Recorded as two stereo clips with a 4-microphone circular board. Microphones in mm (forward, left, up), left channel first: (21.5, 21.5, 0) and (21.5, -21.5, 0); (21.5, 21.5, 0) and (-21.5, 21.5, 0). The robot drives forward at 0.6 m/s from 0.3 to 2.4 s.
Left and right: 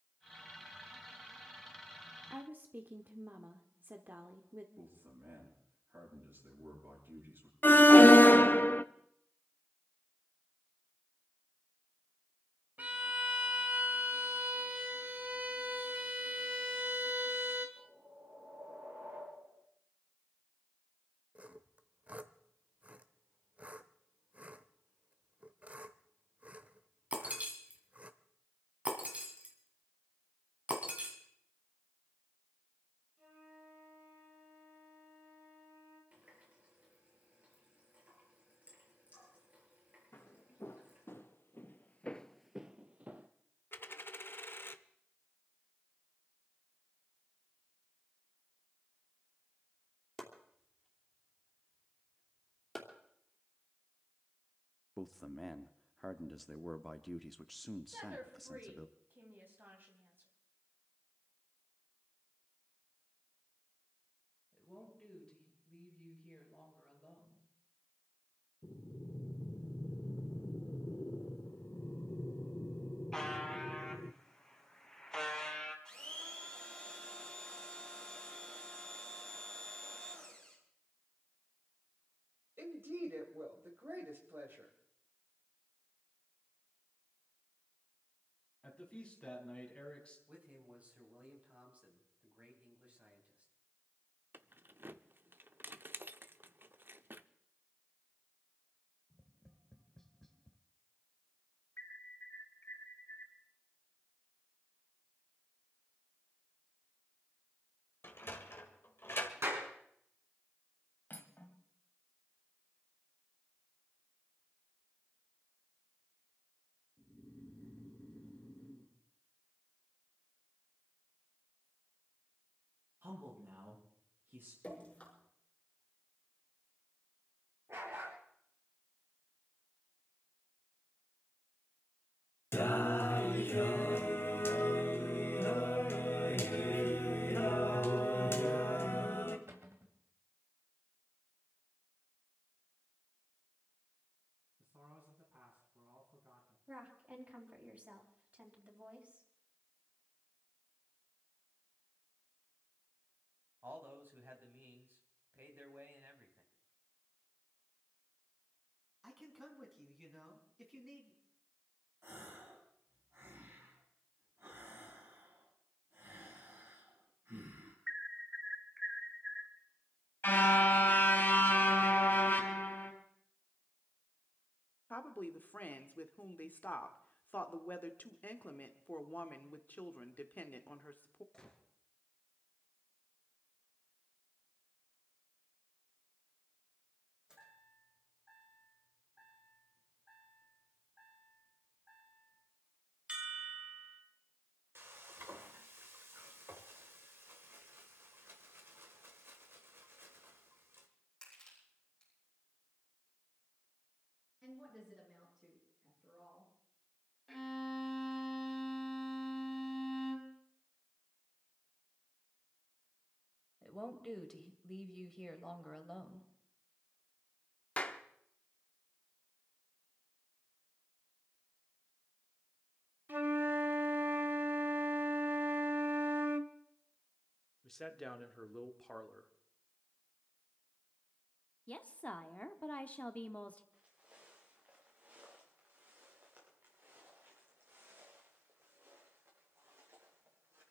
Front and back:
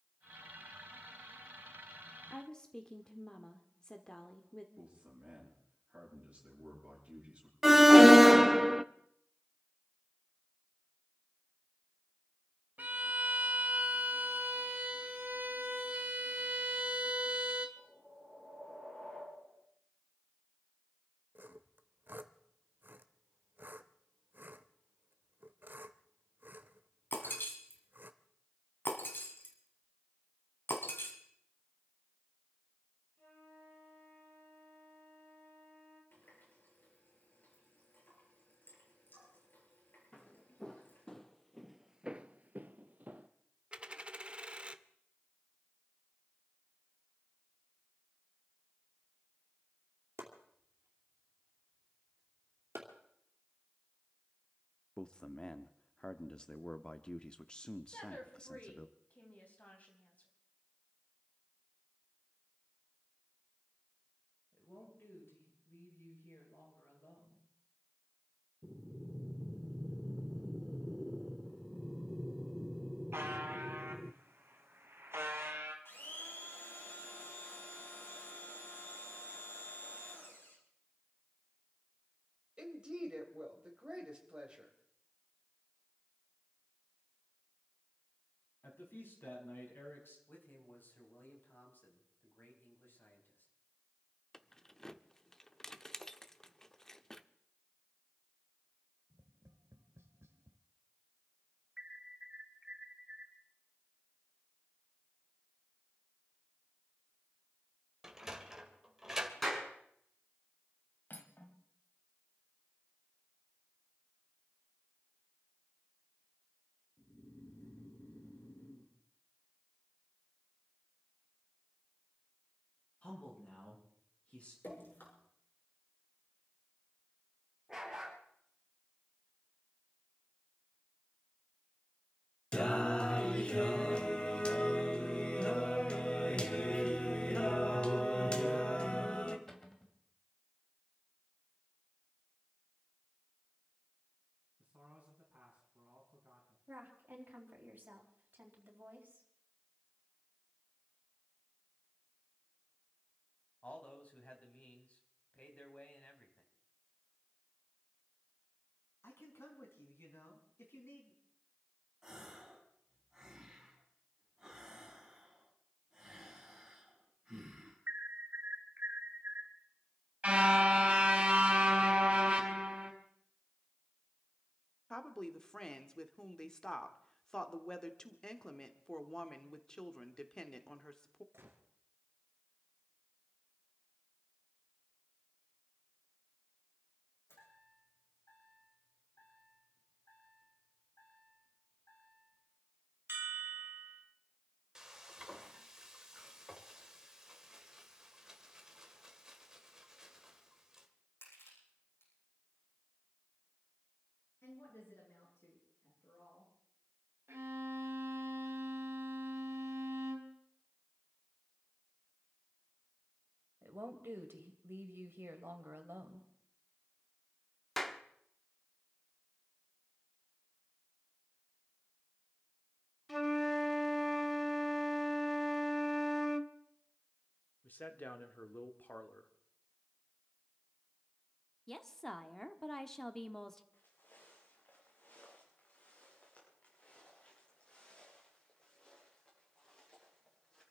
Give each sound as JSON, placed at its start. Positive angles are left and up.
{"t": 2.3, "sound": "a woman speaking", "azimuth_deg": -65, "distance_m": 1.3}
{"t": 4.8, "sound": "a man speaking", "azimuth_deg": -115, "distance_m": 7.0}
{"t": 7.6, "sound": "an alarm", "azimuth_deg": 100, "distance_m": 0.6}
{"t": 12.8, "sound": "a violin", "azimuth_deg": -135, "distance_m": 1.8}
{"t": 17.8, "sound": "a whoosh", "azimuth_deg": -65, "distance_m": 5.0}
{"t": 21.4, "sound": "sawing", "azimuth_deg": -145, "distance_m": 0.7}
{"t": 27.1, "sound": "breaking glass", "azimuth_deg": -30, "distance_m": 2.5}
{"t": 33.2, "sound": "a flute", "azimuth_deg": -35, "distance_m": 9.0}
{"t": 36.1, "sound": "a running tap", "azimuth_deg": -40, "distance_m": 6.5}
{"t": 40.1, "sound": "footsteps", "azimuth_deg": 70, "distance_m": 2.0}
{"t": 43.7, "sound": "a dropped coin", "azimuth_deg": 115, "distance_m": 0.7}
{"t": 50.2, "sound": "chopping", "azimuth_deg": 175, "distance_m": 3.0}
{"t": 55.0, "sound": "a man speaking", "azimuth_deg": 10, "distance_m": 0.6}
{"t": 57.9, "sound": "a woman speaking", "azimuth_deg": -50, "distance_m": 3.5}
{"t": 64.5, "sound": "a woman speaking", "azimuth_deg": 20, "distance_m": 8.5}
{"t": 68.6, "sound": "breathing", "azimuth_deg": 90, "distance_m": 0.6}
{"t": 73.1, "sound": "a buzzer", "azimuth_deg": 165, "distance_m": 2.0}
{"t": 75.8, "sound": "a blender", "azimuth_deg": 15, "distance_m": 4.5}
{"t": 82.6, "sound": "a woman speaking", "azimuth_deg": -115, "distance_m": 3.0}
{"t": 88.6, "sound": "a man speaking", "azimuth_deg": 25, "distance_m": 4.5}
{"t": 90.3, "sound": "a man speaking", "azimuth_deg": -35, "distance_m": 4.0}
{"t": 94.3, "sound": "keys jangling", "azimuth_deg": -75, "distance_m": 0.6}
{"t": 99.1, "sound": "tapping", "azimuth_deg": 170, "distance_m": 0.8}
{"t": 101.8, "sound": "an alarm", "azimuth_deg": 110, "distance_m": 5.5}
{"t": 108.0, "sound": "a sliding door", "azimuth_deg": 100, "distance_m": 2.0}
{"t": 109.4, "sound": "a clap", "azimuth_deg": -85, "distance_m": 6.0}
{"t": 111.1, "sound": "cutlery clinking", "azimuth_deg": 45, "distance_m": 1.5}
{"t": 117.0, "sound": "snoring", "azimuth_deg": 25, "distance_m": 5.0}
{"t": 123.0, "sound": "a man speaking", "azimuth_deg": -60, "distance_m": 6.0}
{"t": 124.6, "sound": "dripping", "azimuth_deg": 30, "distance_m": 6.0}
{"t": 127.7, "sound": "a dog barking", "azimuth_deg": -100, "distance_m": 4.5}
{"t": 132.5, "sound": "singing", "azimuth_deg": 65, "distance_m": 1.5}
{"t": 139.5, "sound": "a cupboard door", "azimuth_deg": -80, "distance_m": 1.9}
{"t": 144.6, "sound": "a man speaking", "azimuth_deg": -130, "distance_m": 4.5}
{"t": 146.7, "sound": "a woman speaking", "azimuth_deg": -140, "distance_m": 4.0}
{"t": 153.6, "sound": "a man speaking", "azimuth_deg": -55, "distance_m": 3.0}
{"t": 159.0, "sound": "a man speaking", "azimuth_deg": -5, "distance_m": 4.0}
{"t": 162.0, "sound": "a gasp", "azimuth_deg": -105, "distance_m": 4.5}
{"t": 167.9, "sound": "an alarm", "azimuth_deg": 175, "distance_m": 1.6}
{"t": 170.2, "sound": "a car horn", "azimuth_deg": 125, "distance_m": 4.0}
{"t": 174.9, "sound": "a woman speaking", "azimuth_deg": 65, "distance_m": 1.3}
{"t": 181.3, "sound": "a gunshot", "azimuth_deg": 160, "distance_m": 2.0}
{"t": 187.3, "sound": "a chime", "azimuth_deg": -15, "distance_m": 6.5}
{"t": 193.1, "sound": "a chime", "azimuth_deg": -155, "distance_m": 2.5}
{"t": 194.8, "sound": "frying", "azimuth_deg": -105, "distance_m": 1.8}
{"t": 201.2, "sound": "crushing", "azimuth_deg": 15, "distance_m": 8.5}
{"t": 204.4, "sound": "a woman speaking", "azimuth_deg": -10, "distance_m": 8.5}
{"t": 207.3, "sound": "a violin", "azimuth_deg": 180, "distance_m": 2.0}
{"t": 213.6, "sound": "a woman speaking", "azimuth_deg": 170, "distance_m": 2.5}
{"t": 217.8, "sound": "a clap", "azimuth_deg": 75, "distance_m": 1.0}
{"t": 223.1, "sound": "a flute", "azimuth_deg": -90, "distance_m": 0.7}
{"t": 227.6, "sound": "a man speaking", "azimuth_deg": 15, "distance_m": 1.2}
{"t": 231.7, "sound": "a woman speaking", "azimuth_deg": 70, "distance_m": 1.0}
{"t": 233.7, "sound": "footsteps", "azimuth_deg": -30, "distance_m": 6.0}